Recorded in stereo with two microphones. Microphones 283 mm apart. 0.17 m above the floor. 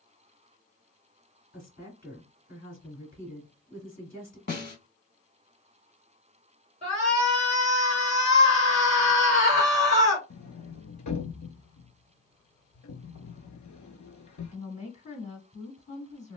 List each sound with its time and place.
1.5 s a woman speaking: 25° left (ahead or behind), 1.7 m
4.5 s a snare drum: 35° left (ahead or behind), 0.8 m
6.8 s a shout: 30° right (ahead or behind), 2 m
10.3 s a sliding door: 85° left, 0.6 m
14.5 s a woman speaking: 25° left (ahead or behind), 1.5 m